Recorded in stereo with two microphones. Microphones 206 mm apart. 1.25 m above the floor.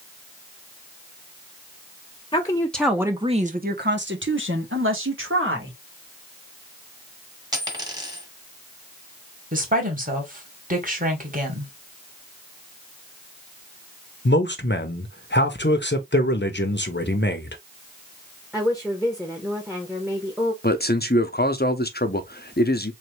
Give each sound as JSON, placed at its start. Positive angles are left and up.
{"t": 2.3, "sound": "a woman speaking", "side_deg": 20, "distance_m": 1.0}
{"t": 7.5, "sound": "a dropped coin", "side_deg": -20, "distance_m": 1.7}
{"t": 9.5, "sound": "a woman speaking", "side_deg": -40, "distance_m": 1.8}
{"t": 14.2, "sound": "a man speaking", "side_deg": 60, "distance_m": 0.7}
{"t": 18.5, "sound": "a woman speaking", "side_deg": -5, "distance_m": 1.3}
{"t": 20.6, "sound": "a man speaking", "side_deg": 50, "distance_m": 0.8}